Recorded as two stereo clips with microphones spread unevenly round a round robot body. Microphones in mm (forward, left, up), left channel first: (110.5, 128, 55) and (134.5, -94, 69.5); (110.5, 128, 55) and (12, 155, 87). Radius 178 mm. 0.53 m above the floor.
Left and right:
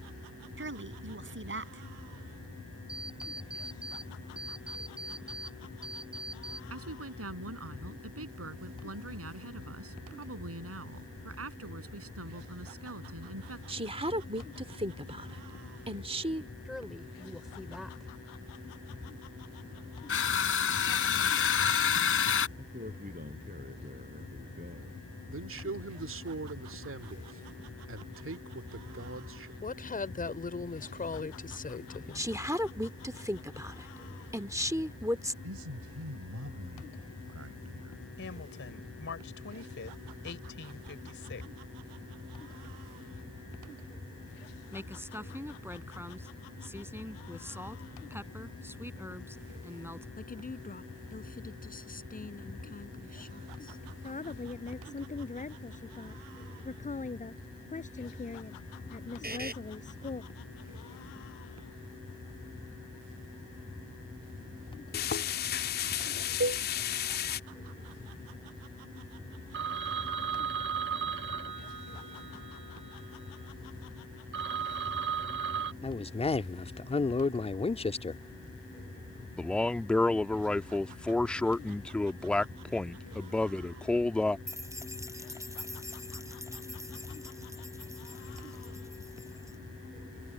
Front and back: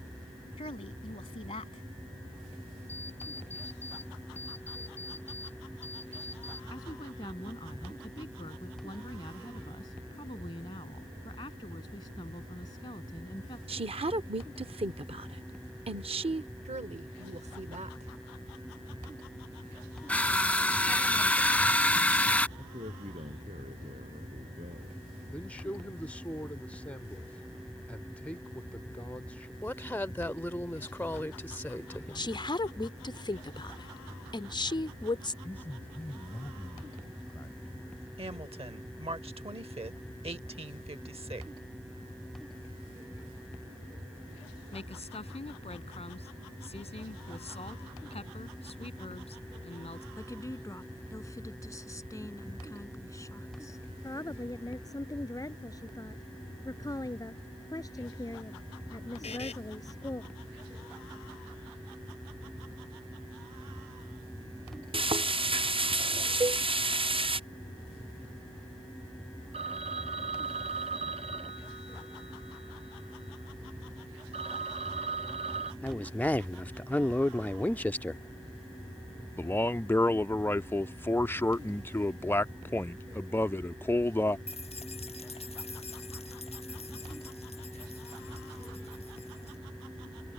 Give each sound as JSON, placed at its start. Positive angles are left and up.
{"t": 0.6, "sound": "a woman speaking", "azimuth_deg": -55}
{"t": 2.9, "sound": "an alarm clock", "azimuth_deg": -15}
{"t": 6.7, "sound": "a woman speaking", "azimuth_deg": -70}
{"t": 13.7, "sound": "a woman speaking", "azimuth_deg": -150}
{"t": 16.6, "sound": "a woman speaking", "azimuth_deg": -175}
{"t": 20.1, "sound": "crushing", "azimuth_deg": 65}
{"t": 22.6, "sound": "a man speaking", "azimuth_deg": -150}
{"t": 25.3, "sound": "a man speaking", "azimuth_deg": -80}
{"t": 29.6, "sound": "a woman speaking", "azimuth_deg": 50}
{"t": 32.1, "sound": "a woman speaking", "azimuth_deg": -5}
{"t": 35.4, "sound": "a man speaking", "azimuth_deg": -85}
{"t": 38.2, "sound": "a woman speaking", "azimuth_deg": 135}
{"t": 44.7, "sound": "a woman speaking", "azimuth_deg": -5}
{"t": 50.2, "sound": "a woman speaking", "azimuth_deg": 45}
{"t": 54.0, "sound": "a woman speaking", "azimuth_deg": 40}
{"t": 59.2, "sound": "a buzzer", "azimuth_deg": -35}
{"t": 64.9, "sound": "frying", "azimuth_deg": 125}
{"t": 66.4, "sound": "a cowbell", "azimuth_deg": -130}
{"t": 69.5, "sound": "a phone ringing", "azimuth_deg": -140}
{"t": 75.8, "sound": "a man speaking", "azimuth_deg": 40}
{"t": 79.4, "sound": "a man speaking", "azimuth_deg": 15}
{"t": 84.5, "sound": "keys jangling", "azimuth_deg": -5}